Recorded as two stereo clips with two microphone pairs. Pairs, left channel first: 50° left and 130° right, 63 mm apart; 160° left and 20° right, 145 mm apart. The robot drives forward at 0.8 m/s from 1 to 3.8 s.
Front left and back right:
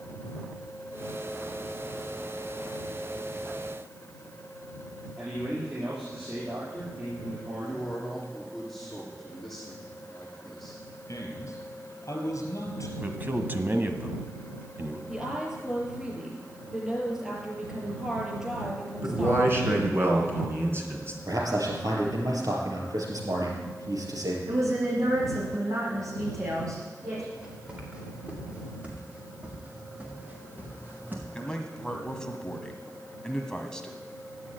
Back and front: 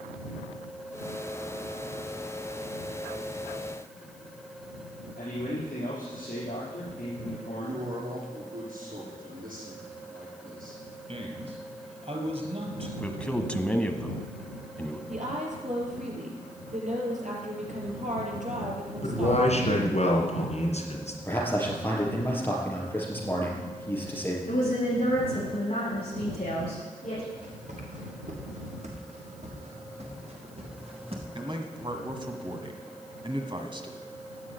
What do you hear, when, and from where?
5.2 s a man speaking: 175° left, 5 m
7.6 s a man speaking: 35° right, 7.5 m
11.1 s a man speaking: 20° left, 3.5 m
13.0 s a man speaking: 125° right, 1.2 m
15.1 s a woman speaking: 50° right, 4.5 m
19.0 s a man speaking: 175° right, 3 m
21.2 s a man speaking: 125° right, 4 m
24.4 s a woman speaking: 155° right, 9 m
27.3 s footsteps: 50° right, 5.5 m; by 31.2 s 70° right, 4 m
31.4 s a man speaking: 15° right, 1.6 m